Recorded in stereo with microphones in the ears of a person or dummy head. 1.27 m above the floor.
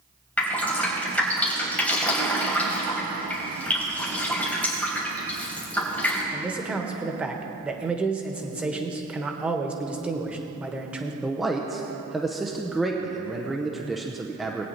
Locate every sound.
0.4 s dripping: 10° left (ahead or behind), 2.5 m
6.3 s a man speaking: 5° right (ahead or behind), 0.9 m
11.2 s a man speaking: centre (ahead or behind), 0.5 m